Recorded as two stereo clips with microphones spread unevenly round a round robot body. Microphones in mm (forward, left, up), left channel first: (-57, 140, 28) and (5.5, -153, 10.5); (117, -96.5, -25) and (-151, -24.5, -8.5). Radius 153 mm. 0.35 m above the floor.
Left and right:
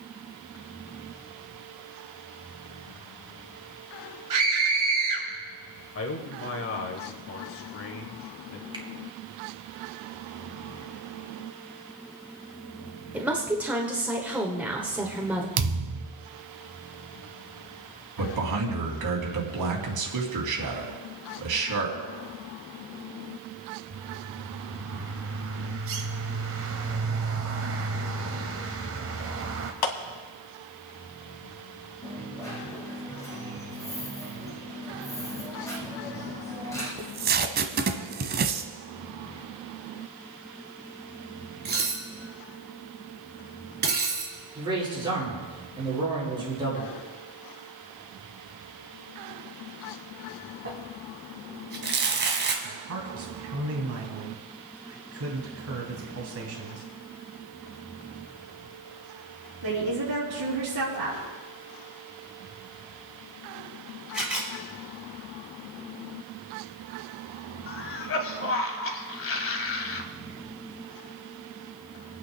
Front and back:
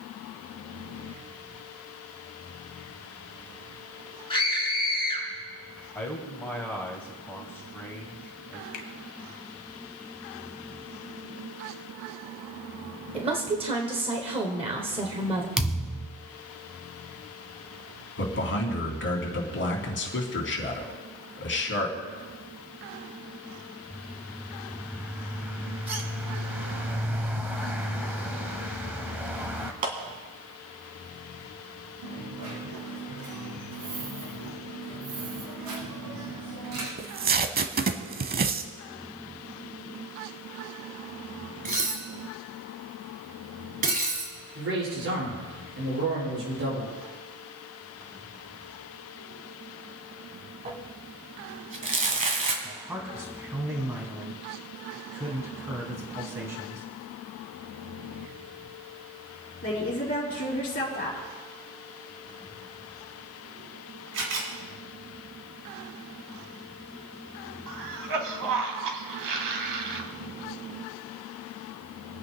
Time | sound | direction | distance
4.3 | a scream | 85° right | 4.5 m
6.0 | a man speaking | 65° left | 1.9 m
8.7 | a finger snap | 5° right | 1.5 m
13.1 | a woman speaking | 150° right | 1.4 m
15.6 | a thud | 105° right | 1.5 m
18.2 | a man speaking | 60° right | 3 m
23.9 | a bird | 110° right | 1.6 m
29.8 | a clap | 100° left | 2 m
32.0 | a dropped coin | straight behind | 5.5 m
37.0 | tape being pulled | 135° right | 1.1 m
41.6 | dishes clattering | 135° right | 3 m
44.5 | a man speaking | 155° right | 7.5 m
50.6 | crumpling | 130° right | 2.5 m
52.6 | a man speaking | 115° right | 2.5 m
59.6 | a woman speaking | 75° right | 5 m
64.1 | a camera shutter | 165° right | 4 m
67.7 | a cough | 145° left | 2 m